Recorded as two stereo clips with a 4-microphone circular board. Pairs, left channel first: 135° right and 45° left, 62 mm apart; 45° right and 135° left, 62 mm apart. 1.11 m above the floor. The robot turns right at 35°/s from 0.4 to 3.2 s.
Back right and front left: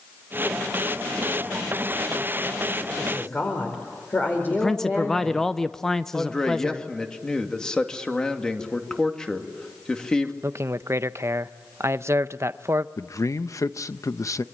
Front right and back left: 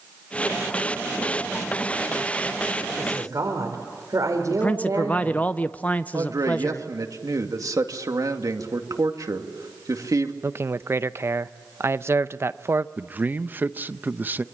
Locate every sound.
3.0 s a woman speaking: 155° left, 4.5 m; by 5.4 s 165° left, 4.5 m
4.5 s a man speaking: 60° right, 0.6 m
6.1 s a man speaking: 150° left, 2.5 m
10.4 s a man speaking: 90° left, 0.5 m
13.0 s a man speaking: 165° right, 0.7 m